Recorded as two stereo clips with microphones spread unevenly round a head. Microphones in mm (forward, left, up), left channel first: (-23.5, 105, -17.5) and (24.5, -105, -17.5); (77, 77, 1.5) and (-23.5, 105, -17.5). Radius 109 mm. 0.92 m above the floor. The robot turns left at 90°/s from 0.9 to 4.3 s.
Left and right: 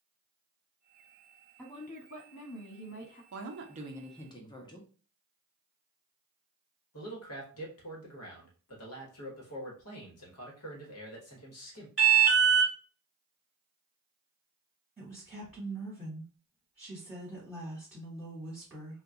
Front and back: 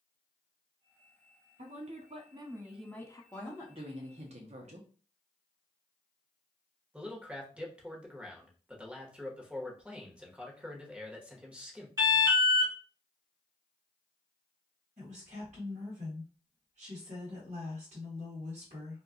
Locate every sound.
1.6 s a woman speaking: 175° right, 1.0 m; by 3.2 s 40° left, 1.0 m
3.3 s a woman speaking: 95° right, 0.7 m; by 4.9 s 175° left, 0.7 m
6.9 s a man speaking: 90° left, 1.1 m
12.0 s an alarm: 165° right, 1.8 m
15.0 s a woman speaking: 160° right, 1.0 m